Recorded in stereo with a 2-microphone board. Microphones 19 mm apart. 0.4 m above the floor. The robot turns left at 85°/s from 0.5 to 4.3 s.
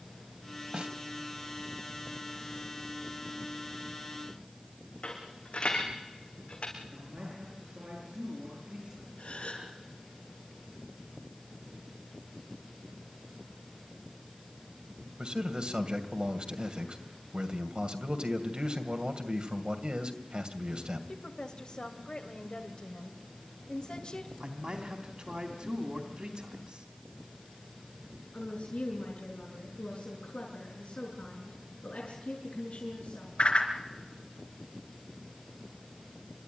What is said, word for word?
Pursuit of this subject belongs to ethics, where the impossibility of deducing what ought to be from what is has to be established. She professed herself greatly indebted to him, and said she'd... I might have to try two or three times. Unless you, my dear lover, who are so clever and so kind, will execute the commission yourself.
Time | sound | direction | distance
0.7 | a snare drum | 60° right (ahead or behind) | 2 m
5.0 | a dropped coin | 70° left (ahead or behind) | 6 m
6.9 | a man speaking | 80° right | 7.5 m
9.2 | a gasp | 85° left | 5.5 m
15.2 | a man speaking | 55° right (ahead or behind) | 2 m
21.1 | a woman speaking | 55° left (ahead or behind) | 2 m
24.4 | a man speaking | 55° right (ahead or behind) | 2.5 m
28.3 | a woman speaking | 75° left (ahead or behind) | 5.5 m
33.4 | a whoosh | 85° left | 4 m